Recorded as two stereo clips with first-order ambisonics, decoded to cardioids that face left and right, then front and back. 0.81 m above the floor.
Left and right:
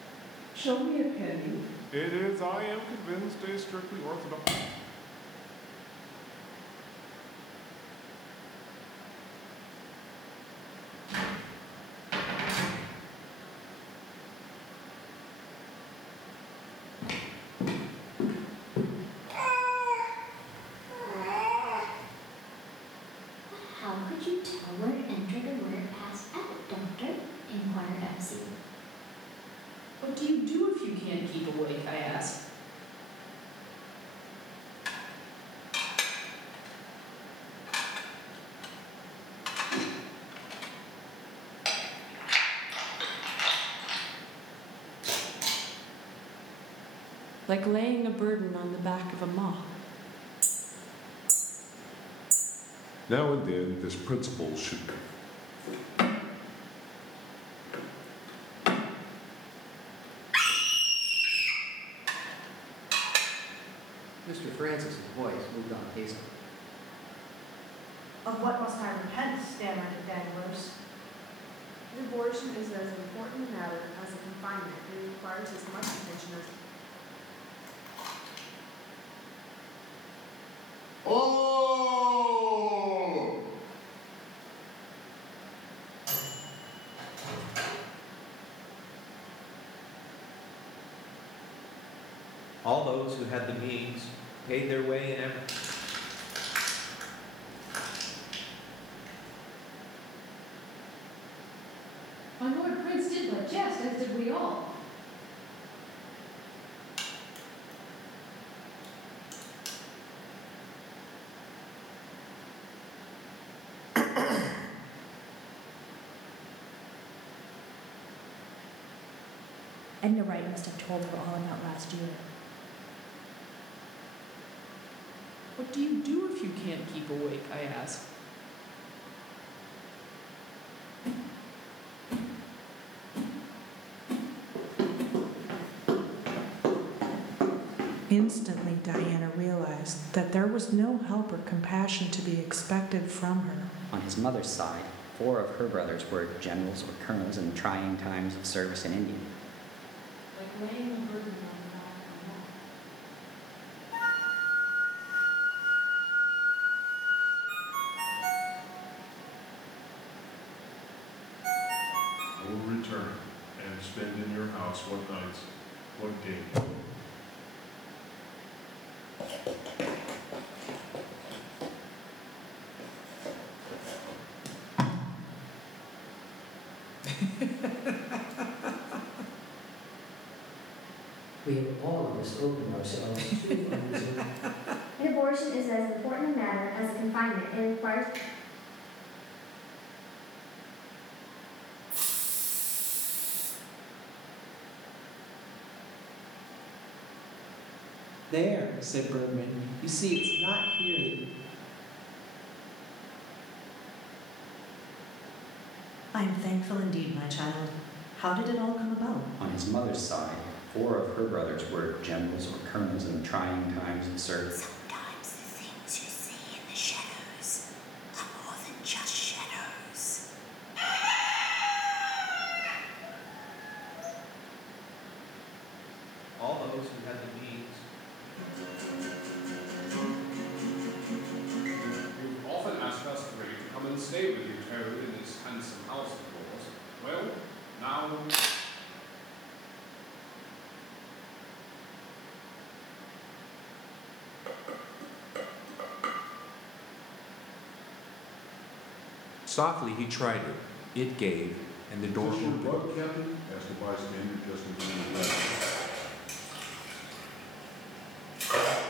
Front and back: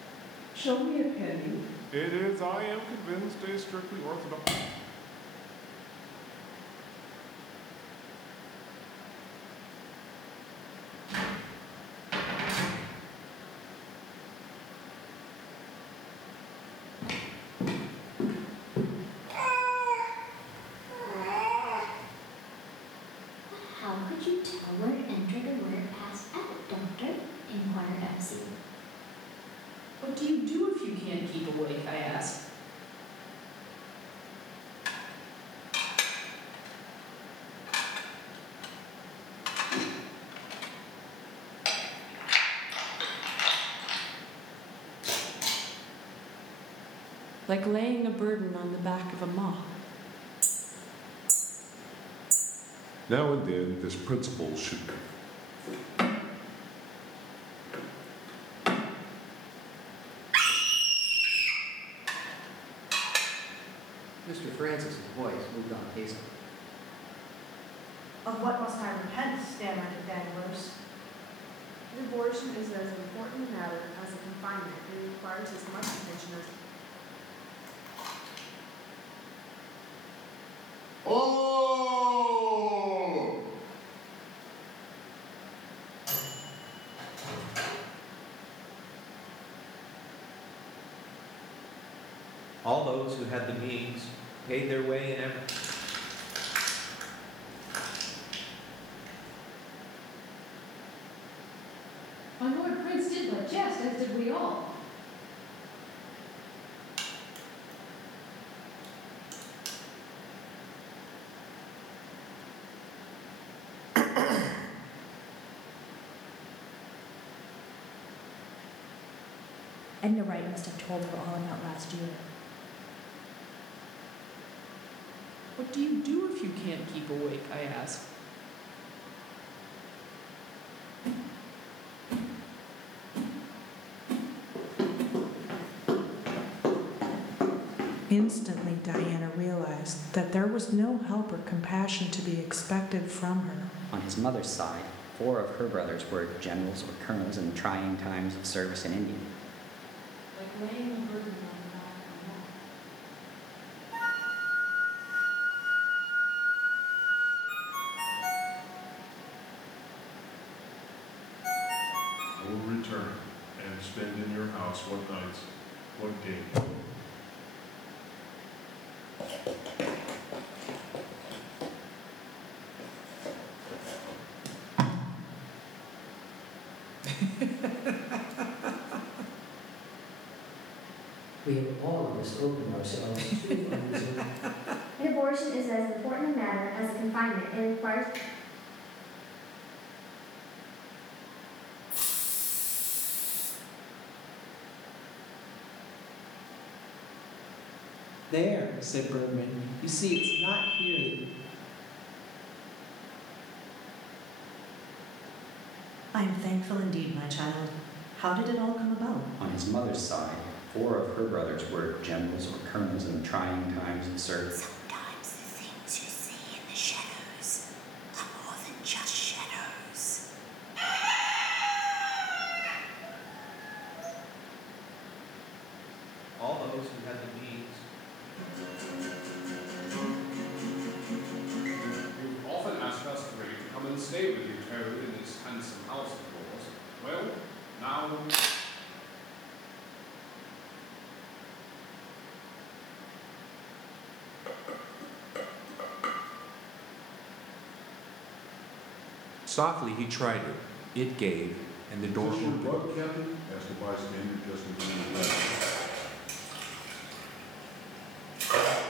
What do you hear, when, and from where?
0.5 s a woman speaking: 40° right, 1.3 m
1.9 s a man speaking: 165° right, 0.6 m
4.5 s a clap: 60° left, 1.3 m
11.1 s a cupboard door: 120° right, 2 m
17.0 s footsteps: 45° left, 1.7 m; by 18.9 s 55° left, 3 m
19.3 s a cat meowing: 135° right, 1.9 m
23.5 s a woman speaking: 10° right, 2.5 m
30.0 s a woman speaking: 115° right, 2.5 m
34.9 s dishes clattering: 20° left, 0.6 m
39.7 s a whoosh: 5° right, 2.5 m
41.6 s chewing: straight ahead, 1.9 m
45.0 s a camera shutter: 45° right, 2.5 m
47.5 s a woman speaking: 125° right, 0.7 m
50.4 s hammering: 125° right, 2.5 m
53.1 s a man speaking: 145° left, 0.6 m
54.9 s a drawer: 75° left, 1.1 m
60.3 s a scream: straight behind, 1.8 m
62.1 s dishes clattering: 100° right, 0.8 m
64.3 s a man speaking: 125° right, 1.0 m
68.2 s a woman speaking: 90° right, 4 m
71.9 s a woman speaking: 160° right, 1.0 m
75.5 s a bell: 50° left, 1.6 m
81.0 s a shout: 80° left, 2.0 m
86.1 s a microwave: 70° right, 3.5 m
92.6 s a man speaking: 80° left, 0.8 m
95.5 s crumpling: 160° right, 2.5 m
102.4 s a woman speaking: 20° right, 1.3 m
107.0 s a crack: 170° left, 1.3 m
114.0 s throat clearing: 165° right, 0.5 m
120.0 s a woman speaking: 75° right, 0.5 m
125.6 s a woman speaking: 175° right, 0.6 m
131.0 s a whoosh: 175° right, 1.1 m
134.6 s running footsteps: 85° right, 3.5 m; by 139.1 s 30° right, 2.5 m
138.1 s a woman speaking: 65° right, 0.6 m
143.9 s a man speaking: 125° right, 0.6 m
150.3 s a woman speaking: 55° left, 3 m
153.9 s a flute: 95° left, 1.2 m
157.5 s a ringtone: 60° right, 1.3 m
162.3 s a man speaking: 35° left, 1.4 m
166.5 s a whoosh: 5° left, 0.6 m
169.2 s footsteps: 40° left, 1.4 m; by 174.2 s 45° right, 3 m
174.4 s tape being pulled: straight behind, 0.9 m
177.0 s a giggle: 155° left, 0.7 m
181.4 s a man speaking: 25° left, 2.5 m
183.1 s a giggle: 105° right, 0.6 m
185.0 s a woman speaking: 70° left, 1.5 m
188.1 s a finger snap: 25° right, 4 m
191.9 s a hiss: 45° right, 0.8 m
198.3 s a woman speaking: 35° right, 1.2 m
200.1 s a ringtone: 30° left, 1.3 m
206.1 s a woman speaking: 145° left, 1.1 m
209.4 s a man speaking: 140° right, 1.2 m
214.5 s whispering: 150° left, 0.6 m
220.8 s a bird: 90° left, 1.1 m
226.4 s a man speaking: 55° left, 1.4 m
228.4 s a guitar: 55° right, 2.5 m
232.2 s a man speaking: 70° right, 3.5 m
238.3 s a camera shutter: 145° right, 0.9 m
244.5 s dishes clattering: 50° right, 1.3 m
249.5 s a man speaking: 135° left, 0.6 m
252.1 s a man speaking: 55° left, 0.9 m
254.8 s cutlery clinking: straight behind, 1.8 m